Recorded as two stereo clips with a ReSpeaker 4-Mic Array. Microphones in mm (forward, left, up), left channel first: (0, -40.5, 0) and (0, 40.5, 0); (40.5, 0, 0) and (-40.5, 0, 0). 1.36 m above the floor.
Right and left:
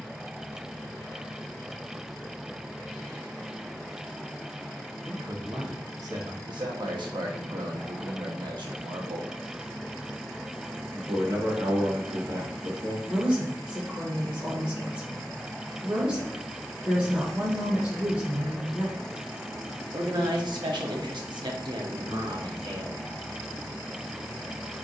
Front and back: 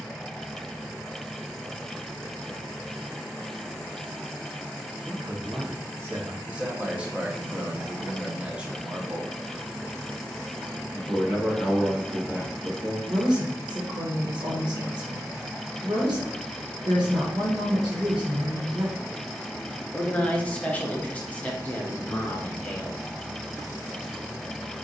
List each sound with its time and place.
5.0 s a man speaking: 125° left, 1.1 m
6.5 s a man speaking: 105° left, 1.0 m
10.9 s a man speaking: 125° left, 1.1 m
13.1 s a woman speaking: 160° left, 1.3 m
19.9 s a man speaking: 70° left, 0.9 m